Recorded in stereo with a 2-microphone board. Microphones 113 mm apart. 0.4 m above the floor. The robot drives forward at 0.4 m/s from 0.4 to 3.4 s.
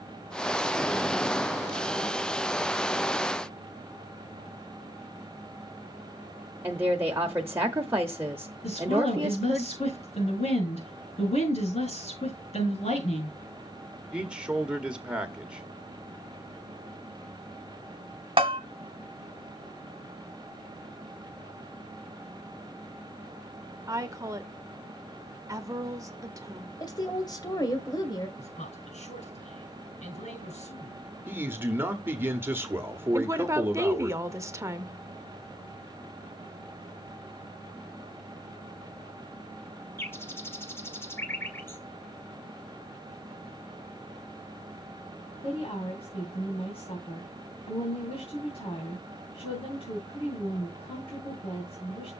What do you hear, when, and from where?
6.6 s a woman speaking: 20° right (ahead or behind), 1.0 m
8.6 s a woman speaking: 65° left (ahead or behind), 5.5 m
14.1 s a man speaking: 10° right (ahead or behind), 1.5 m
18.4 s a bell: 50° right (ahead or behind), 1.5 m
23.9 s a woman speaking: 30° right (ahead or behind), 1.0 m
26.8 s a woman speaking: 35° left (ahead or behind), 2 m
28.4 s a man speaking: 75° left (ahead or behind), 5.5 m
31.3 s a man speaking: 20° right (ahead or behind), 1.3 m
33.1 s a woman speaking: 25° right (ahead or behind), 0.9 m
40.0 s a bird: 20° left (ahead or behind), 1.3 m
45.4 s a woman speaking: 55° left (ahead or behind), 2.5 m